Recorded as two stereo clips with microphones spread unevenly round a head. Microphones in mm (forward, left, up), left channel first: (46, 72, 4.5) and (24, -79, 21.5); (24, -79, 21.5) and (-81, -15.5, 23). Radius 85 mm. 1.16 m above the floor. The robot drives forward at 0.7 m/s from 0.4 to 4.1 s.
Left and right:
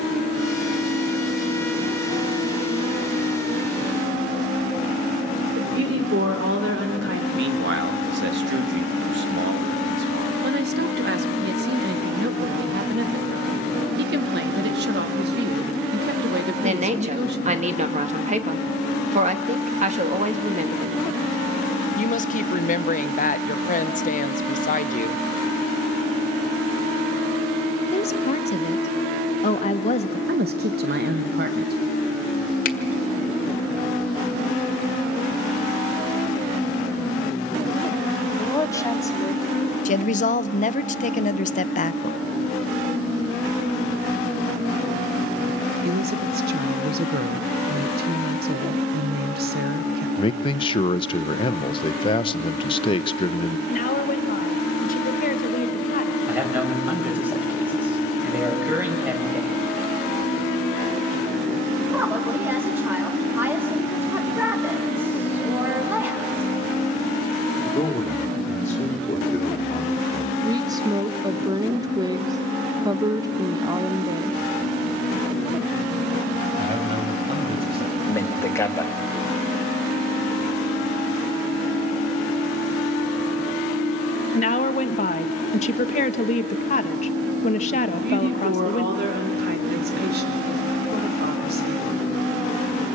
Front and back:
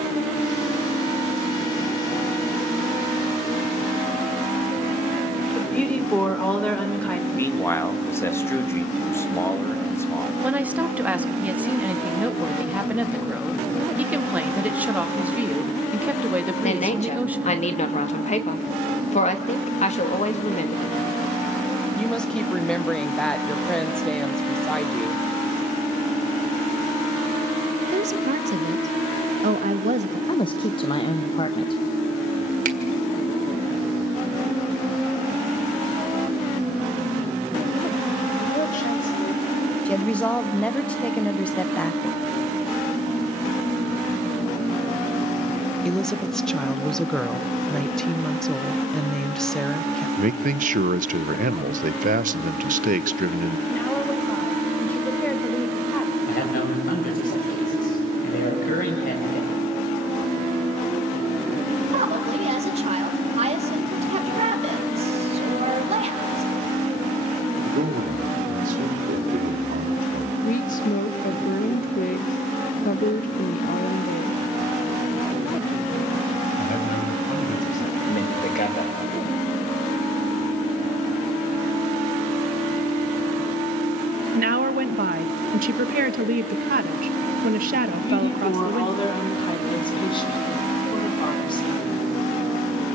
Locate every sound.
5.5 s a woman speaking: 110° right, 4.5 m
7.3 s a man speaking: 100° right, 1.8 m
10.4 s a woman speaking: 135° right, 2.0 m
16.6 s a woman speaking: 55° right, 2 m
22.0 s a woman speaking: 55° left, 0.7 m
27.9 s a woman speaking: 125° left, 1.2 m
30.3 s a woman speaking: 80° right, 1.1 m
32.6 s a finger snap: 120° left, 1.5 m
38.4 s a woman speaking: 10° left, 2.0 m
39.9 s a woman speaking: 50° left, 0.7 m
45.9 s a woman speaking: 115° right, 0.6 m
50.2 s a man speaking: 140° left, 0.8 m
53.7 s a woman speaking: 50° left, 1.8 m
56.3 s a man speaking: 20° right, 7.5 m
61.9 s a woman speaking: straight behind, 3 m
67.6 s a man speaking: 160° left, 2.5 m
70.4 s a woman speaking: 30° right, 1.1 m
76.6 s a man speaking: 45° right, 6 m
78.1 s a man speaking: 10° left, 2.5 m
84.3 s a woman speaking: 135° left, 1.1 m
87.8 s a woman speaking: 80° right, 4 m